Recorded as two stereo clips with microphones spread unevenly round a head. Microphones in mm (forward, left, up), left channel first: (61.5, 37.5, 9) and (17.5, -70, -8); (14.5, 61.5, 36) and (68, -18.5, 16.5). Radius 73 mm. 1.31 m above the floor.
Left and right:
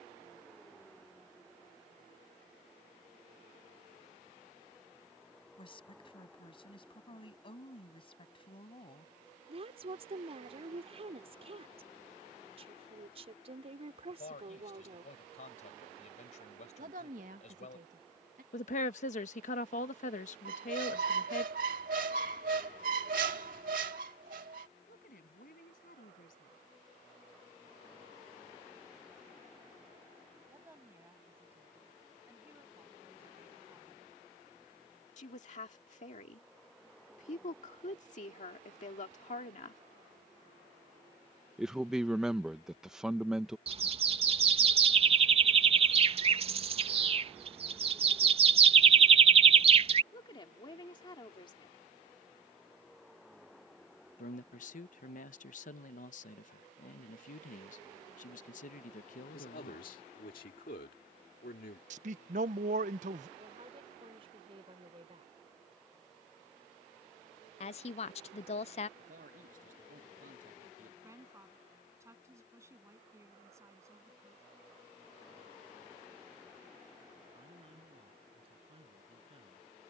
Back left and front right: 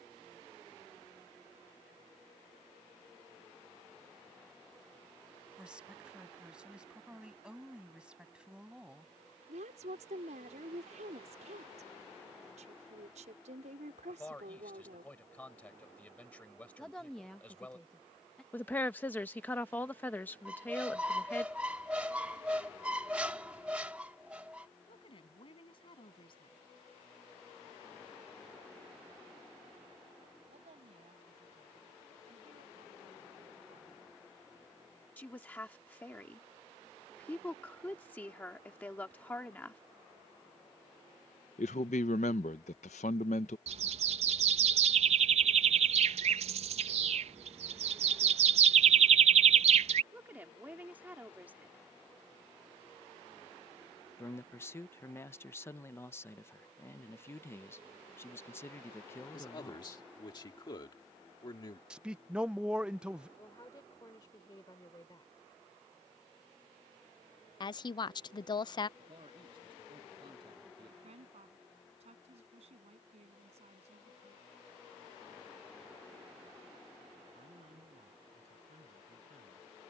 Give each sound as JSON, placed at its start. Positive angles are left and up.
{"t": 5.6, "sound": "a woman speaking", "azimuth_deg": 25}
{"t": 9.5, "sound": "a woman speaking", "azimuth_deg": -75}
{"t": 14.1, "sound": "a man speaking", "azimuth_deg": 50}
{"t": 16.8, "sound": "a woman speaking", "azimuth_deg": -150}
{"t": 18.5, "sound": "a woman speaking", "azimuth_deg": 50}
{"t": 20.4, "sound": "a squeak", "azimuth_deg": -145}
{"t": 24.9, "sound": "a woman speaking", "azimuth_deg": 90}
{"t": 30.5, "sound": "a woman speaking", "azimuth_deg": -40}
{"t": 35.2, "sound": "a woman speaking", "azimuth_deg": 50}
{"t": 41.6, "sound": "a man speaking", "azimuth_deg": 155}
{"t": 43.7, "sound": "a bird", "azimuth_deg": -75}
{"t": 50.1, "sound": "a woman speaking", "azimuth_deg": 20}
{"t": 54.2, "sound": "a man speaking", "azimuth_deg": 55}
{"t": 59.3, "sound": "a man speaking", "azimuth_deg": 80}
{"t": 61.9, "sound": "a man speaking", "azimuth_deg": -135}
{"t": 63.4, "sound": "a woman speaking", "azimuth_deg": -170}
{"t": 67.6, "sound": "a woman speaking", "azimuth_deg": 85}
{"t": 69.0, "sound": "a man speaking", "azimuth_deg": -110}
{"t": 71.0, "sound": "a woman speaking", "azimuth_deg": -45}
{"t": 77.3, "sound": "a man speaking", "azimuth_deg": -75}